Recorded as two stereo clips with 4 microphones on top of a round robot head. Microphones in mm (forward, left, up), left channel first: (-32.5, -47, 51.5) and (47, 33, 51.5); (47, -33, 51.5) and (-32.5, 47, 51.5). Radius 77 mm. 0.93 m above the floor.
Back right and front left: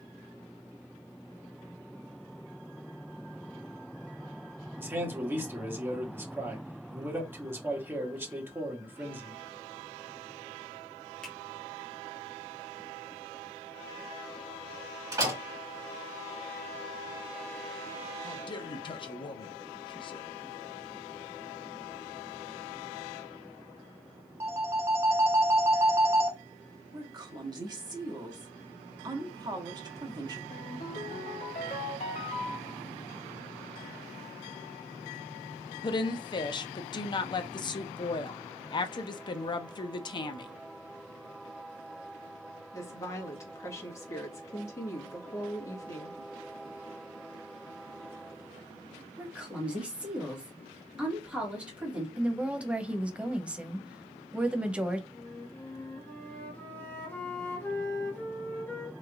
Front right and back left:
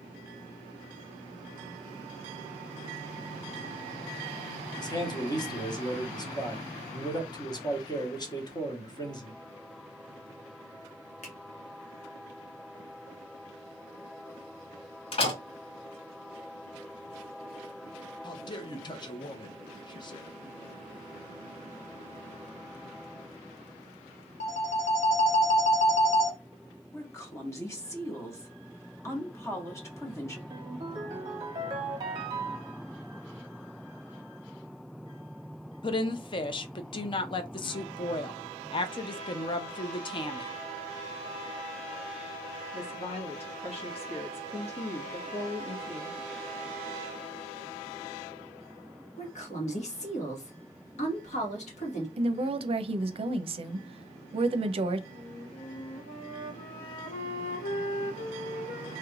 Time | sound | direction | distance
4.8 | a man speaking | 15° right | 1.2 m
11.2 | a finger snap | 50° right | 1.1 m
15.1 | a door slam | 10° right | 2.5 m
18.2 | a man speaking | 95° right | 0.7 m
24.4 | a phone ringing | 25° right | 0.8 m
26.9 | a woman speaking | 10° left | 1.2 m
30.5 | a ringtone | 165° right | 0.8 m
35.8 | a woman speaking | 90° right | 0.6 m
42.7 | a woman speaking | 75° right | 1.3 m
49.2 | a woman speaking | 35° right | 1.9 m
52.2 | a woman speaking | 125° left | 0.6 m
55.1 | a flute | 60° right | 1.0 m